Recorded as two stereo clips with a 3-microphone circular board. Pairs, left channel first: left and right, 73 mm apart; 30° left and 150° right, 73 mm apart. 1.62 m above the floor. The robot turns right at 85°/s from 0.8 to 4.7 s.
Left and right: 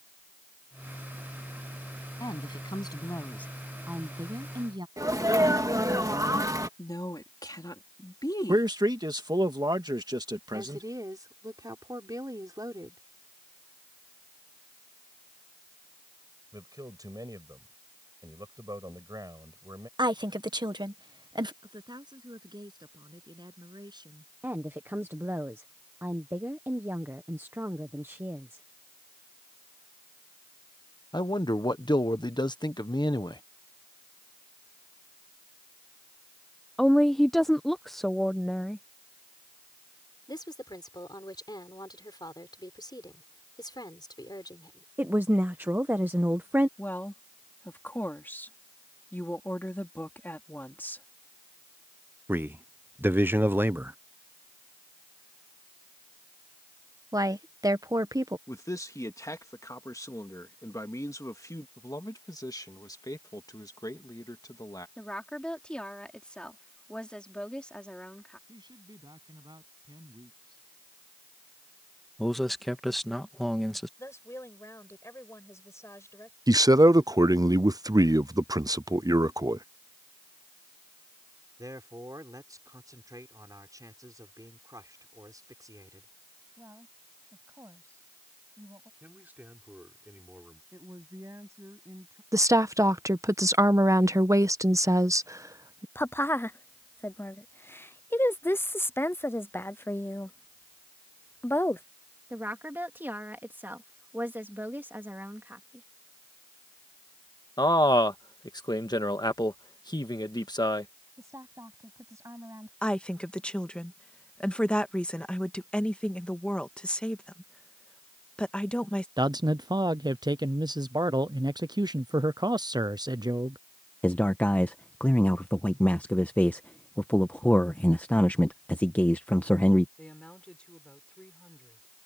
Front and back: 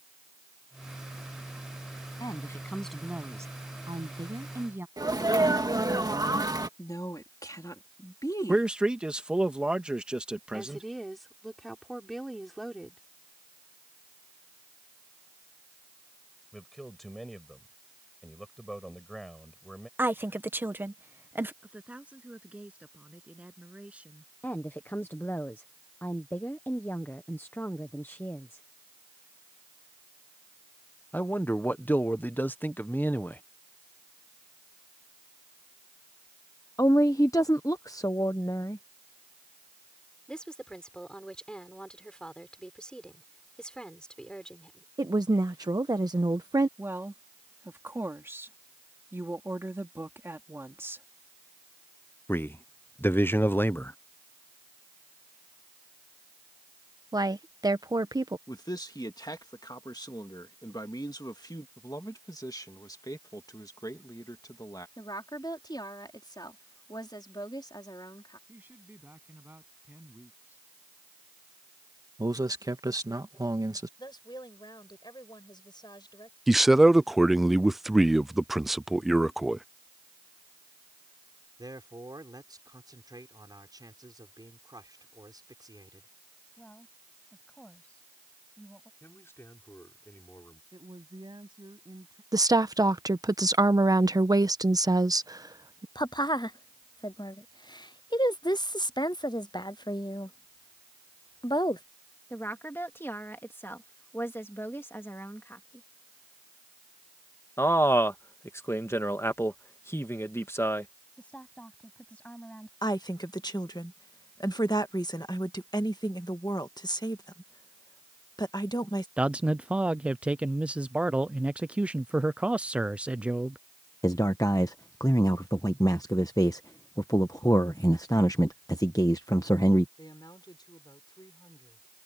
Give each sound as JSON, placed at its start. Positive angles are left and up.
{"t": 2.2, "sound": "a woman speaking", "azimuth_deg": 55}
{"t": 5.0, "sound": "a sneeze", "azimuth_deg": -125}
{"t": 6.8, "sound": "a woman speaking", "azimuth_deg": 65}
{"t": 8.5, "sound": "a man speaking", "azimuth_deg": -75}
{"t": 10.5, "sound": "a woman speaking", "azimuth_deg": -60}
{"t": 16.5, "sound": "a man speaking", "azimuth_deg": -55}
{"t": 20.0, "sound": "a woman speaking", "azimuth_deg": -90}
{"t": 21.6, "sound": "a woman speaking", "azimuth_deg": -80}
{"t": 24.4, "sound": "a woman speaking", "azimuth_deg": -35}
{"t": 31.1, "sound": "a man speaking", "azimuth_deg": 95}
{"t": 36.8, "sound": "a woman speaking", "azimuth_deg": 5}
{"t": 40.3, "sound": "a woman speaking", "azimuth_deg": 110}
{"t": 45.0, "sound": "a woman speaking", "azimuth_deg": -150}
{"t": 46.8, "sound": "a woman speaking", "azimuth_deg": 155}
{"t": 52.3, "sound": "a man speaking", "azimuth_deg": -30}
{"t": 57.1, "sound": "a woman speaking", "azimuth_deg": -125}
{"t": 58.5, "sound": "a man speaking", "azimuth_deg": 50}
{"t": 61.8, "sound": "a man speaking", "azimuth_deg": 60}
{"t": 65.0, "sound": "a woman speaking", "azimuth_deg": 15}
{"t": 68.5, "sound": "a man speaking", "azimuth_deg": -85}
{"t": 72.2, "sound": "a man speaking", "azimuth_deg": 180}
{"t": 74.0, "sound": "a woman speaking", "azimuth_deg": 40}
{"t": 76.5, "sound": "a man speaking", "azimuth_deg": -65}
{"t": 81.6, "sound": "a man speaking", "azimuth_deg": -125}
{"t": 86.6, "sound": "a woman speaking", "azimuth_deg": -45}
{"t": 89.0, "sound": "a man speaking", "azimuth_deg": -25}
{"t": 90.7, "sound": "a woman speaking", "azimuth_deg": -140}
{"t": 92.3, "sound": "a woman speaking", "azimuth_deg": -130}
{"t": 96.0, "sound": "a woman speaking", "azimuth_deg": 35}
{"t": 102.3, "sound": "a woman speaking", "azimuth_deg": -30}
{"t": 107.6, "sound": "a man speaking", "azimuth_deg": 80}
{"t": 111.2, "sound": "a woman speaking", "azimuth_deg": -45}
{"t": 112.8, "sound": "a woman speaking", "azimuth_deg": 15}
{"t": 119.2, "sound": "a man speaking", "azimuth_deg": -75}
{"t": 124.0, "sound": "a man speaking", "azimuth_deg": 25}
{"t": 130.0, "sound": "a woman speaking", "azimuth_deg": 15}